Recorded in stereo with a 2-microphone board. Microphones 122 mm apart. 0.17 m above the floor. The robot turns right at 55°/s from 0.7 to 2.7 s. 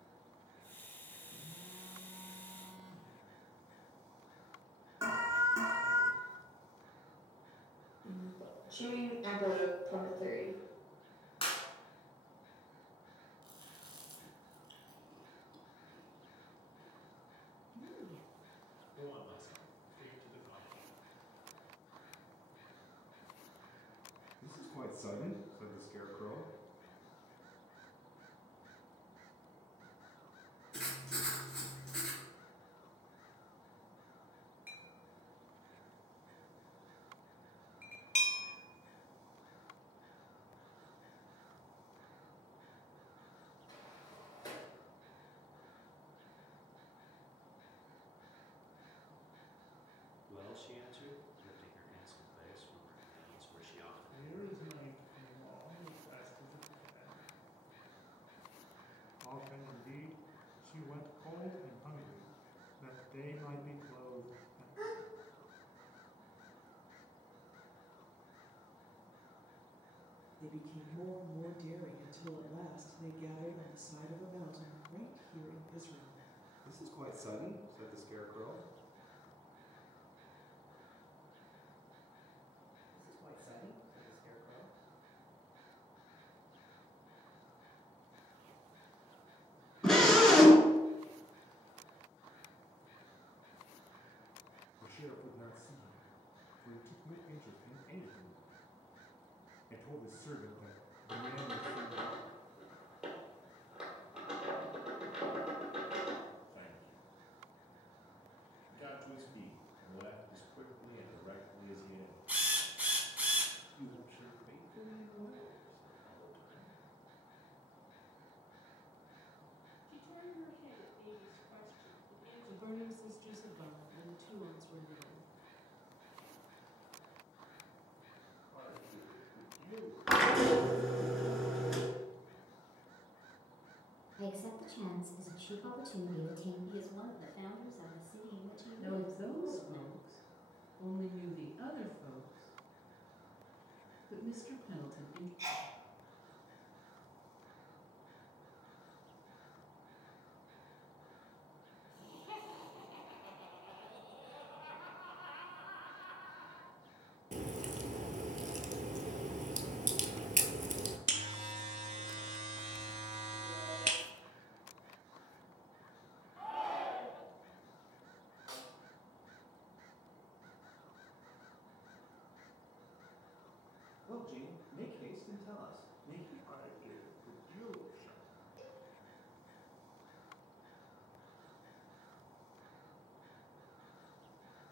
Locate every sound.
1.3 s a phone buzzing: 105° left, 1.5 m; by 3.2 s straight behind, 1.5 m
5.0 s an alarm: 25° right (ahead or behind), 1.1 m
8.0 s chewing: 30° left (ahead or behind), 1.8 m
11.4 s a clap: 45° left (ahead or behind), 1.4 m
13.4 s chewing: 35° right (ahead or behind), 1.7 m
19.0 s a man speaking: 35° left (ahead or behind), 2.5 m
24.4 s a man speaking: 15° left (ahead or behind), 1.2 m
30.7 s writing: 5° left (ahead or behind), 2.5 m
34.7 s a clink: 15° right (ahead or behind), 1.6 m
38.1 s a bell: 70° left (ahead or behind), 0.8 m
43.7 s a sliding door: 30° left (ahead or behind), 1.8 m
50.3 s a man speaking: centre (ahead or behind), 2 m
54.1 s a woman speaking: 30° left (ahead or behind), 2.5 m
59.2 s a man speaking: 10° left (ahead or behind), 1.1 m
64.8 s a gasp: 5° left (ahead or behind), 2.5 m
70.4 s a woman speaking: 15° right (ahead or behind), 3 m
76.7 s a man speaking: 25° right (ahead or behind), 1.2 m
82.9 s a man speaking: 10° right (ahead or behind), 2.5 m
89.8 s a scream: 5° left (ahead or behind), 2.5 m
94.8 s a man speaking: 20° left (ahead or behind), 1.0 m
101.1 s a squeak: 5° right (ahead or behind), 2.5 m
106.3 s a man speaking: 30° left (ahead or behind), 3.5 m
112.3 s a drill: 10° right (ahead or behind), 1.4 m
113.8 s a man speaking: 20° left (ahead or behind), 2.5 m
119.9 s a woman speaking: 45° left (ahead or behind), 3 m
122.5 s a woman speaking: 25° right (ahead or behind), 1.2 m
128.5 s a man speaking: 50° left (ahead or behind), 2.5 m
130.1 s a drill: centre (ahead or behind), 1.5 m
134.2 s a woman speaking: 35° left (ahead or behind), 2 m
136.7 s a woman speaking: 35° left (ahead or behind), 1.8 m
138.8 s a woman speaking: 25° left (ahead or behind), 2.5 m
145.4 s a sneeze: 30° right (ahead or behind), 1.5 m
151.9 s laughter: 35° left (ahead or behind), 1.6 m
157.3 s a crack: 80° right, 0.8 m
161.1 s a buzzer: 65° right (ahead or behind), 0.6 m
166.4 s a shout: centre (ahead or behind), 1.6 m
168.5 s a snare drum: 30° right (ahead or behind), 1.2 m
174.1 s a man speaking: 30° left (ahead or behind), 3.5 m
176.5 s a man speaking: 30° left (ahead or behind), 1.2 m
178.6 s a cowbell: 65° left (ahead or behind), 2 m